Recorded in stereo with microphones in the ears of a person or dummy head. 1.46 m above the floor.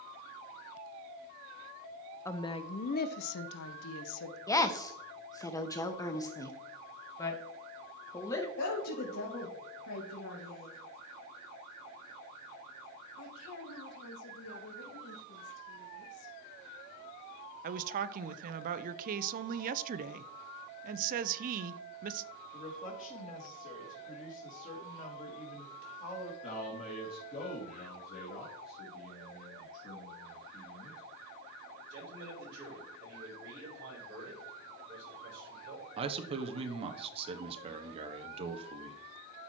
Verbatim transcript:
A magnificent idea, said the Yes, said Ojo earnestly. But hold it out to the devil, cried Thénardier. I care not, answered the other, what means these tales? I was talking with him about your case only yesterday, and says he, Miss... The reflection necessary to produce a certain number even of tolerable... Thou mayest go, young Zadok, said the young man, trimmingly repeating it. Gentlemen of the jury, have you agreed upon a verdict? Was the question put? I suppose we must, said Miss Berengaria dolefully.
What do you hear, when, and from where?
2.2 s a woman speaking: 15° left (ahead or behind), 0.6 m; by 4.4 s 85° left, 1.2 m
4.5 s a woman speaking: 20° left (ahead or behind), 0.9 m
7.2 s a man speaking: 15° left (ahead or behind), 1.5 m
8.6 s a woman speaking: 70° left (ahead or behind), 1.8 m
13.2 s a woman speaking: 70° left (ahead or behind), 2.5 m
17.6 s a woman speaking: 45° right (ahead or behind), 0.5 m
22.5 s a woman speaking: 40° left (ahead or behind), 1.8 m
26.4 s a man speaking: 45° left (ahead or behind), 2.0 m
31.9 s a man speaking: 35° right (ahead or behind), 5.5 m
36.0 s a man speaking: 30° right (ahead or behind), 1.0 m